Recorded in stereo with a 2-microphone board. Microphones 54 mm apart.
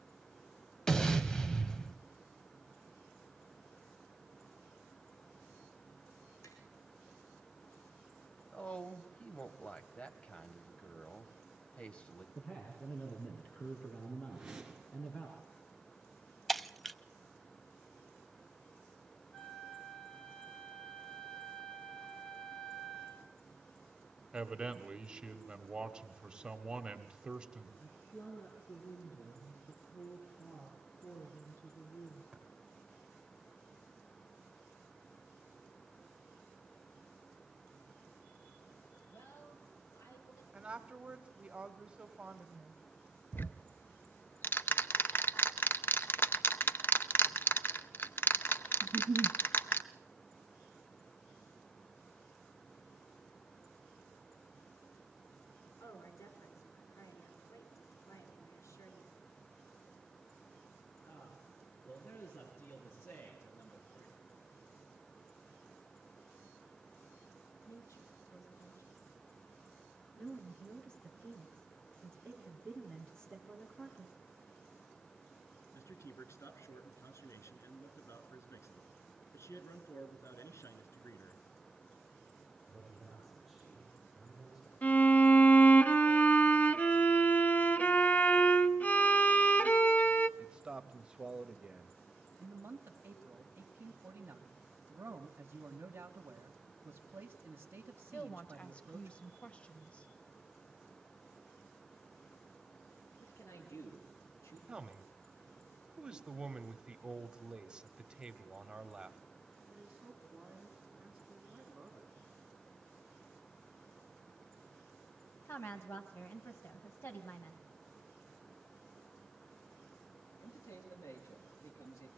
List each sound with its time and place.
0.9 s an explosion: 15° left (ahead or behind), 1.2 m
6.4 s tapping: 90° left, 4.5 m
8.5 s a woman speaking: 25° left (ahead or behind), 1.4 m
12.3 s a man speaking: 30° left (ahead or behind), 4 m
14.3 s a whoosh: 10° right (ahead or behind), 2.5 m
16.5 s breaking glass: centre (ahead or behind), 0.7 m
19.3 s a flute: 20° left (ahead or behind), 2 m
24.3 s a man speaking: 15° right (ahead or behind), 1.6 m
27.8 s a woman speaking: 45° left (ahead or behind), 5 m
32.3 s tapping: centre (ahead or behind), 6.5 m
39.1 s a woman speaking: 70° left (ahead or behind), 5.5 m
40.5 s a woman speaking: 20° right (ahead or behind), 1.4 m
43.3 s ticking: 40° left (ahead or behind), 0.6 m
48.8 s a giggle: 45° right (ahead or behind), 0.6 m
55.8 s a woman speaking: 70° left (ahead or behind), 4.5 m
61.0 s a man speaking: 50° left (ahead or behind), 4 m
67.7 s a woman speaking: 70° left (ahead or behind), 4 m
70.2 s a woman speaking: 20° left (ahead or behind), 3 m
75.7 s a man speaking: 60° left (ahead or behind), 3.5 m
82.7 s a man speaking: 5° left (ahead or behind), 8.5 m
84.8 s a violin: 30° left (ahead or behind), 0.7 m
90.4 s a man speaking: 20° right (ahead or behind), 1.2 m
92.4 s a man speaking: 50° right (ahead or behind), 1.4 m
98.1 s a woman speaking: 20° left (ahead or behind), 1.0 m
103.2 s a man speaking: 70° left (ahead or behind), 6 m
104.7 s a man speaking: 15° right (ahead or behind), 1.3 m
109.7 s a man speaking: 10° right (ahead or behind), 3 m
115.5 s a woman speaking: 50° left (ahead or behind), 1.7 m
120.4 s a man speaking: 75° left (ahead or behind), 5 m